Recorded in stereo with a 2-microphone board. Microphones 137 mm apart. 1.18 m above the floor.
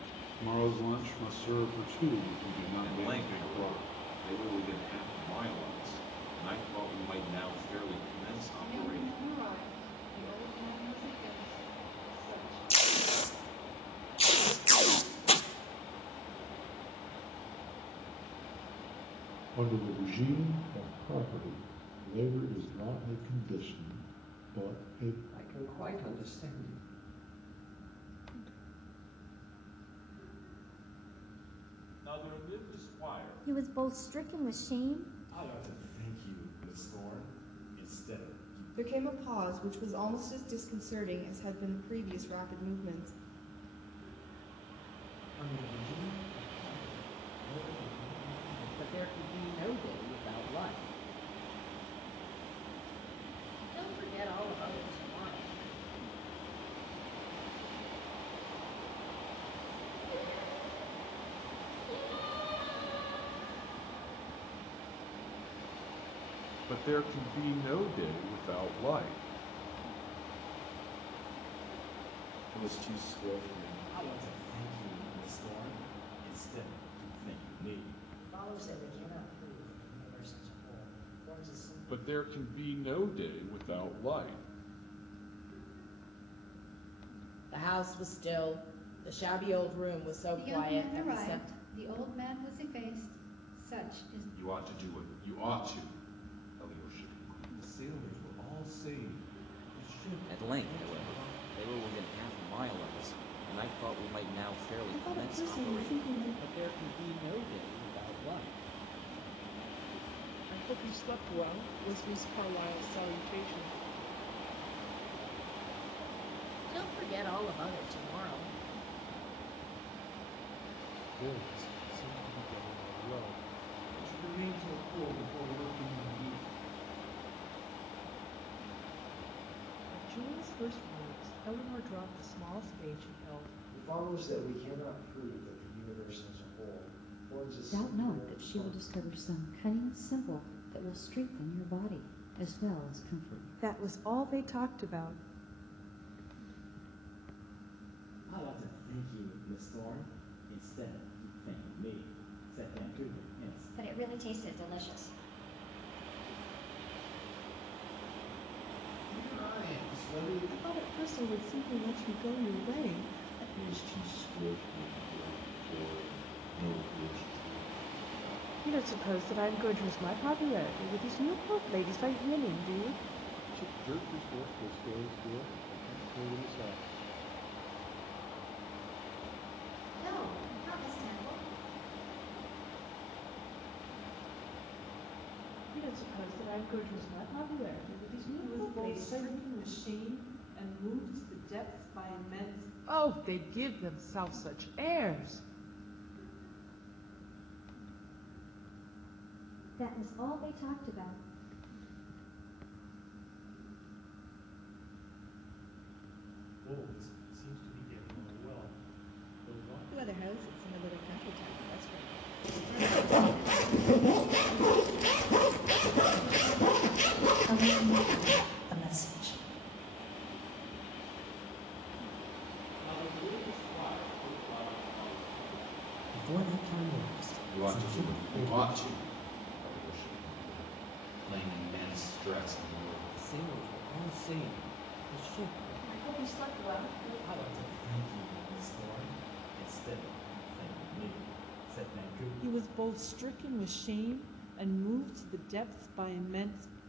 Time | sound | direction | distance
0.4 | a man speaking | 60° left (ahead or behind) | 1.0 m
2.8 | a man speaking | 10° left (ahead or behind) | 1.9 m
8.6 | a woman speaking | 40° right (ahead or behind) | 4 m
12.7 | tape being pulled | 45° left (ahead or behind) | 0.5 m
19.6 | a man speaking | 55° right (ahead or behind) | 1.1 m
25.3 | a man speaking | 10° left (ahead or behind) | 5 m
32.0 | a man speaking | 30° left (ahead or behind) | 2.5 m
33.5 | a woman speaking | 20° right (ahead or behind) | 0.6 m
35.3 | a man speaking | 65° left (ahead or behind) | 2.5 m
38.8 | a woman speaking | 55° right (ahead or behind) | 1.4 m
45.4 | a man speaking | 35° left (ahead or behind) | 2.5 m
48.8 | a man speaking | 35° left (ahead or behind) | 0.9 m
53.7 | a woman speaking | 10° left (ahead or behind) | 5.5 m
60.1 | singing | 40° left (ahead or behind) | 2.5 m
66.7 | a man speaking | 20° left (ahead or behind) | 0.7 m
72.5 | a man speaking | 60° left (ahead or behind) | 1.3 m
73.9 | a man speaking | 70° left (ahead or behind) | 3 m
78.2 | a man speaking | 55° left (ahead or behind) | 5 m
81.9 | a man speaking | 40° left (ahead or behind) | 1.0 m
87.5 | a woman speaking | 50° left (ahead or behind) | 1.2 m
90.4 | a woman speaking | 85° right | 1.7 m
94.3 | a man speaking | 50° left (ahead or behind) | 2.5 m
97.6 | a man speaking | 25° left (ahead or behind) | 3 m
100.3 | a man speaking | 25° right (ahead or behind) | 0.6 m
104.9 | a woman speaking | 30° left (ahead or behind) | 3 m
106.4 | a man speaking | 50° right (ahead or behind) | 0.5 m
110.5 | a woman speaking | 75° left (ahead or behind) | 0.5 m
116.7 | a woman speaking | centre (ahead or behind) | 0.9 m
121.2 | a man speaking | 35° left (ahead or behind) | 0.6 m
124.0 | a man speaking | 30° left (ahead or behind) | 6 m
129.9 | a woman speaking | centre (ahead or behind) | 1.2 m
133.7 | a man speaking | 65° left (ahead or behind) | 6 m
137.7 | a woman speaking | 70° left (ahead or behind) | 0.6 m
143.6 | a woman speaking | 20° right (ahead or behind) | 0.6 m
148.3 | a man speaking | 70° left (ahead or behind) | 1.7 m
153.8 | a woman speaking | 50° left (ahead or behind) | 1.9 m
159.1 | a man speaking | 40° left (ahead or behind) | 8.5 m
160.5 | a woman speaking | 25° left (ahead or behind) | 1.5 m
163.6 | a man speaking | 65° right (ahead or behind) | 3.5 m
168.7 | a woman speaking | 20° right (ahead or behind) | 0.6 m
173.6 | a man speaking | 10° right (ahead or behind) | 0.7 m
180.0 | a woman speaking | 20° left (ahead or behind) | 6 m
185.7 | a woman speaking | 65° left (ahead or behind) | 1.6 m
188.4 | a woman speaking | 10° left (ahead or behind) | 3 m
192.9 | a woman speaking | 20° right (ahead or behind) | 0.5 m
199.8 | a woman speaking | 55° left (ahead or behind) | 1.1 m
206.6 | a man speaking | 65° left (ahead or behind) | 5.5 m
209.9 | a woman speaking | 80° right | 1.0 m
212.4 | a zipper | 65° left (ahead or behind) | 0.9 m
217.4 | a woman speaking | 25° left (ahead or behind) | 3 m
222.8 | a man speaking | 85° left | 4.5 m
226.1 | a man speaking | 45° right (ahead or behind) | 1.4 m
227.5 | a man speaking | 40° right (ahead or behind) | 2.5 m
233.1 | a man speaking | 45° left (ahead or behind) | 1.3 m
235.9 | a woman speaking | 40° left (ahead or behind) | 3.5 m
237.2 | a man speaking | 20° right (ahead or behind) | 4.5 m
242.4 | a woman speaking | 55° right (ahead or behind) | 0.5 m